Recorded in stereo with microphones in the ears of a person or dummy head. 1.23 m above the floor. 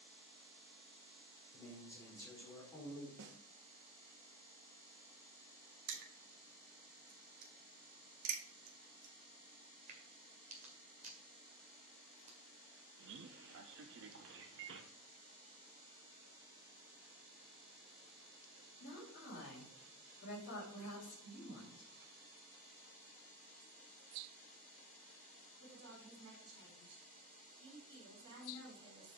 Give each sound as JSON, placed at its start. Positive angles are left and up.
{"t": 1.5, "sound": "a man speaking", "side_deg": 15, "distance_m": 4.5}
{"t": 3.2, "sound": "a snare drum", "side_deg": -65, "distance_m": 1.0}
{"t": 5.9, "sound": "crushing", "side_deg": -65, "distance_m": 1.7}
{"t": 9.9, "sound": "a crack", "side_deg": -40, "distance_m": 1.9}
{"t": 13.0, "sound": "a man speaking", "side_deg": -60, "distance_m": 0.6}
{"t": 18.8, "sound": "a woman speaking", "side_deg": 55, "distance_m": 4.0}
{"t": 25.6, "sound": "a woman speaking", "side_deg": -80, "distance_m": 3.5}